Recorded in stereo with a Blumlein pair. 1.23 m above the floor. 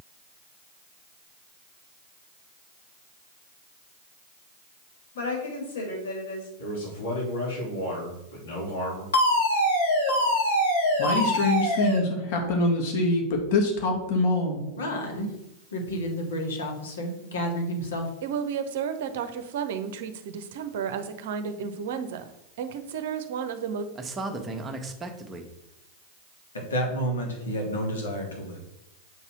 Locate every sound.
5.1 s a woman speaking: 65° left, 4.5 m
6.6 s a man speaking: 65° left, 3.5 m
9.1 s a fire alarm: 70° left, 3 m
11.0 s a man speaking: 50° left, 1.9 m
14.8 s a woman speaking: 65° left, 2 m
18.2 s a woman speaking: 55° right, 0.9 m
23.9 s a man speaking: 15° right, 1.3 m
26.6 s a man speaking: 65° left, 2.5 m